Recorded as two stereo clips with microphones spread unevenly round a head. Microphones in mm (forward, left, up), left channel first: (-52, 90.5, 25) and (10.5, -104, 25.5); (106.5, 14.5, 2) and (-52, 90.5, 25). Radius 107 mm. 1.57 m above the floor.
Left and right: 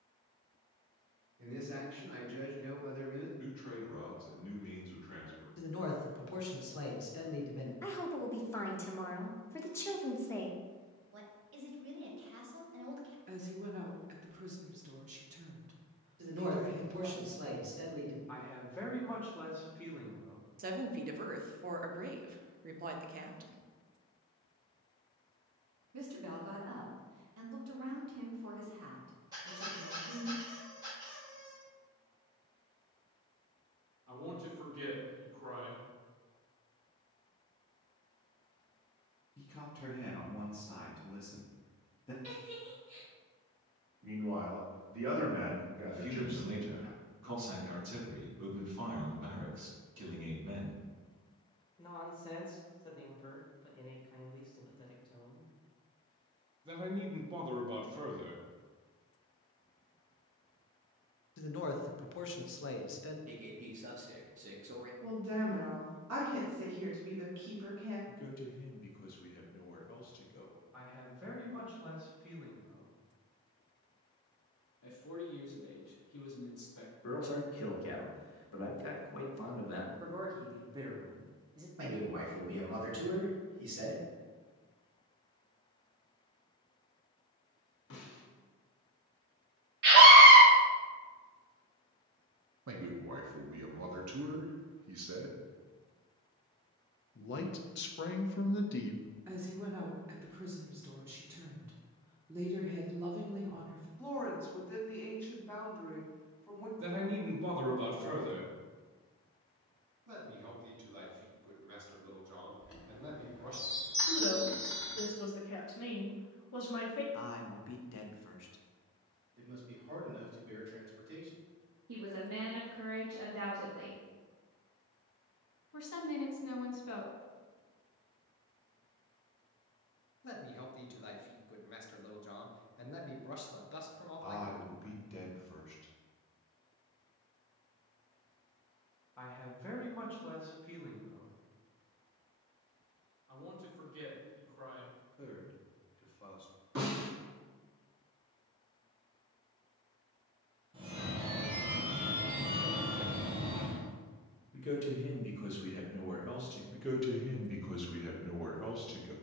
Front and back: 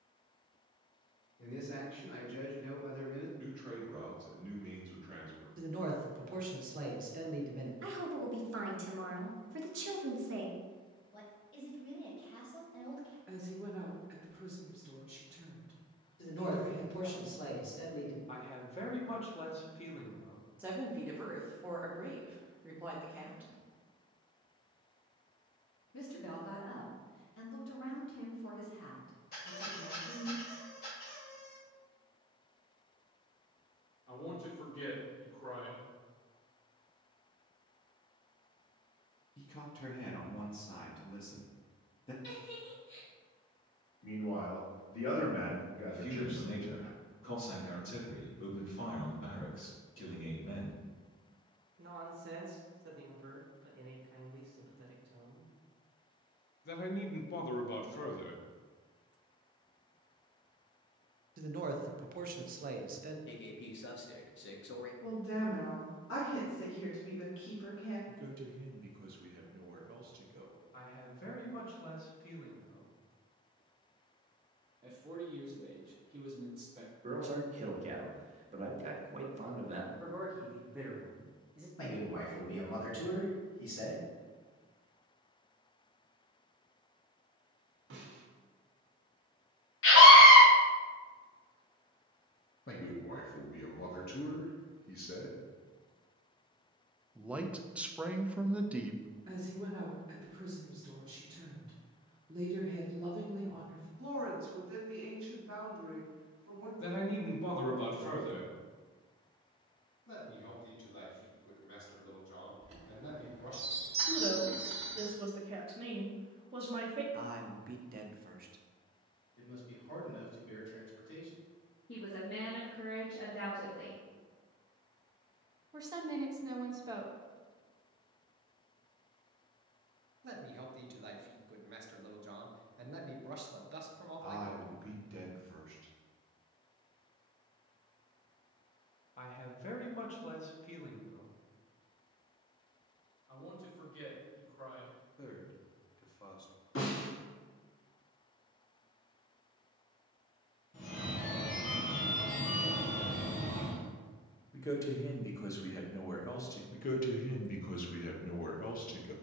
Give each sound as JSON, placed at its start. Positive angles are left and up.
{"t": 1.4, "sound": "a man speaking", "azimuth_deg": -45, "distance_m": 1.9}
{"t": 3.4, "sound": "a man speaking", "azimuth_deg": 85, "distance_m": 1.4}
{"t": 5.6, "sound": "a man speaking", "azimuth_deg": 120, "distance_m": 0.9}
{"t": 7.8, "sound": "a woman speaking", "azimuth_deg": -175, "distance_m": 0.6}
{"t": 11.1, "sound": "a woman speaking", "azimuth_deg": -100, "distance_m": 0.9}
{"t": 13.3, "sound": "a woman speaking", "azimuth_deg": -125, "distance_m": 0.6}
{"t": 16.2, "sound": "a man speaking", "azimuth_deg": -50, "distance_m": 1.4}
{"t": 18.3, "sound": "a man speaking", "azimuth_deg": 25, "distance_m": 0.9}
{"t": 20.6, "sound": "a woman speaking", "azimuth_deg": -120, "distance_m": 0.5}
{"t": 25.9, "sound": "a woman speaking", "azimuth_deg": -60, "distance_m": 0.8}
{"t": 29.3, "sound": "a squeak", "azimuth_deg": -5, "distance_m": 1.2}
{"t": 34.1, "sound": "a man speaking", "azimuth_deg": -45, "distance_m": 1.6}
{"t": 39.4, "sound": "a man speaking", "azimuth_deg": 35, "distance_m": 0.8}
{"t": 42.2, "sound": "a giggle", "azimuth_deg": -15, "distance_m": 1.7}
{"t": 44.0, "sound": "a man speaking", "azimuth_deg": -30, "distance_m": 1.9}
{"t": 45.9, "sound": "a man speaking", "azimuth_deg": -65, "distance_m": 1.8}
{"t": 51.8, "sound": "a man speaking", "azimuth_deg": 175, "distance_m": 1.1}
{"t": 56.6, "sound": "a man speaking", "azimuth_deg": -5, "distance_m": 0.6}
{"t": 61.4, "sound": "a man speaking", "azimuth_deg": 130, "distance_m": 0.5}
{"t": 63.3, "sound": "a man speaking", "azimuth_deg": -15, "distance_m": 0.8}
{"t": 65.0, "sound": "a woman speaking", "azimuth_deg": -55, "distance_m": 1.1}
{"t": 68.1, "sound": "a man speaking", "azimuth_deg": 150, "distance_m": 0.6}
{"t": 70.7, "sound": "a man speaking", "azimuth_deg": 15, "distance_m": 1.4}
{"t": 74.8, "sound": "a man speaking", "azimuth_deg": 95, "distance_m": 0.9}
{"t": 77.0, "sound": "a man speaking", "azimuth_deg": 100, "distance_m": 1.0}
{"t": 80.0, "sound": "a man speaking", "azimuth_deg": -135, "distance_m": 0.6}
{"t": 81.8, "sound": "a man speaking", "azimuth_deg": -50, "distance_m": 1.3}
{"t": 87.9, "sound": "a snare drum", "azimuth_deg": 140, "distance_m": 0.9}
{"t": 89.8, "sound": "a scream", "azimuth_deg": -30, "distance_m": 1.0}
{"t": 92.7, "sound": "a man speaking", "azimuth_deg": -75, "distance_m": 0.5}
{"t": 97.2, "sound": "a man speaking", "azimuth_deg": 70, "distance_m": 0.5}
{"t": 99.3, "sound": "a woman speaking", "azimuth_deg": -150, "distance_m": 0.6}
{"t": 104.0, "sound": "a woman speaking", "azimuth_deg": -170, "distance_m": 1.0}
{"t": 106.8, "sound": "a man speaking", "azimuth_deg": -40, "distance_m": 1.2}
{"t": 110.1, "sound": "a man speaking", "azimuth_deg": -65, "distance_m": 1.7}
{"t": 112.6, "sound": "a chime", "azimuth_deg": 175, "distance_m": 1.3}
{"t": 114.1, "sound": "a woman speaking", "azimuth_deg": 100, "distance_m": 0.8}
{"t": 117.1, "sound": "a man speaking", "azimuth_deg": 115, "distance_m": 0.7}
{"t": 119.4, "sound": "a man speaking", "azimuth_deg": -25, "distance_m": 1.9}
{"t": 121.9, "sound": "a woman speaking", "azimuth_deg": -55, "distance_m": 0.6}
{"t": 125.7, "sound": "a woman speaking", "azimuth_deg": 85, "distance_m": 0.8}
{"t": 130.2, "sound": "a man speaking", "azimuth_deg": 140, "distance_m": 0.7}
{"t": 134.2, "sound": "a man speaking", "azimuth_deg": 170, "distance_m": 1.1}
{"t": 139.2, "sound": "a man speaking", "azimuth_deg": 25, "distance_m": 0.8}
{"t": 143.3, "sound": "a man speaking", "azimuth_deg": -50, "distance_m": 1.3}
{"t": 145.2, "sound": "a man speaking", "azimuth_deg": 40, "distance_m": 0.8}
{"t": 146.8, "sound": "a snare drum", "azimuth_deg": -30, "distance_m": 1.8}
{"t": 150.7, "sound": "a phone ringing", "azimuth_deg": -30, "distance_m": 0.7}
{"t": 154.5, "sound": "a man speaking", "azimuth_deg": 50, "distance_m": 0.8}
{"t": 156.7, "sound": "a man speaking", "azimuth_deg": 20, "distance_m": 0.7}